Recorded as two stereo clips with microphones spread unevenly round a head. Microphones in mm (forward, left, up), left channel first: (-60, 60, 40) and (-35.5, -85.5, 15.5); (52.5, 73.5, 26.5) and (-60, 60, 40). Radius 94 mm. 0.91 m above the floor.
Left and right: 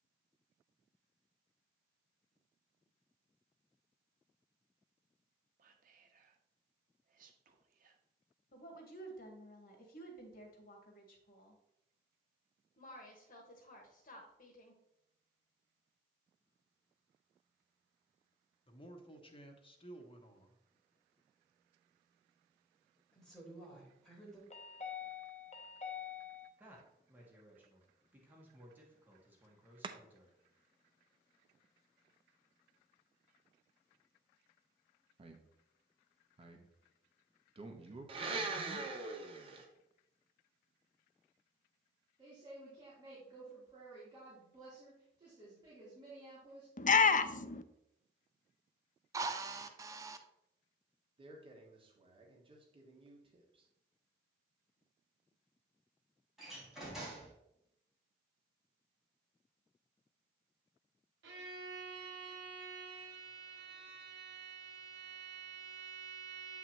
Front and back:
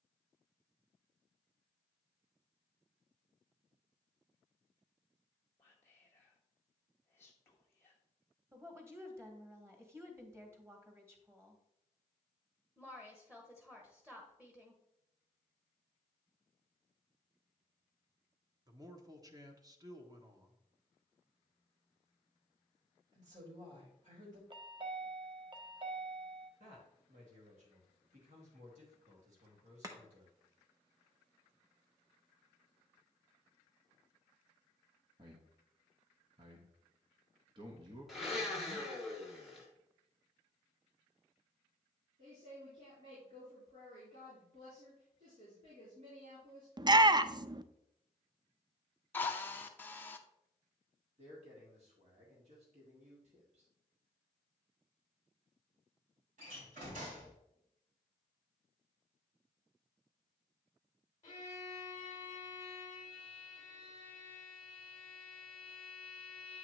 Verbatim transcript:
Manera es tuya. But what would you have done, Marilla, if you had been dared to walk a ridgepole? Marius felt his heart stop beating. The mournful chant still went on. And so do I. I heard the... That, my dear Reginald, becomes more difficult as one grows older. I... I... Don't you approve? They say we can't make Gopher Prairie, God bless her, just as big as Minneapolis. Ass! They're getting the swag and just giving you tips.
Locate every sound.
5.6 s whispering: 65° right, 1.1 m
8.5 s a woman speaking: 120° left, 2.0 m
12.8 s a woman speaking: 105° left, 1.2 m
18.7 s a man speaking: 145° left, 1.0 m
23.1 s a woman speaking: 175° right, 3.5 m
24.5 s a chime: 145° left, 1.1 m
26.6 s a man speaking: 155° right, 1.7 m
29.8 s chopping: 110° right, 0.7 m
35.2 s a man speaking: 120° right, 1.0 m
38.1 s a blender: 80° right, 1.2 m
42.2 s a woman speaking: 135° right, 3 m
46.8 s a shout: 135° left, 0.5 m
49.1 s a drill: 45° right, 0.5 m
51.2 s a man speaking: 130° right, 1.6 m
56.4 s a door slam: 170° right, 4.5 m
61.2 s a violin: 65° right, 1.6 m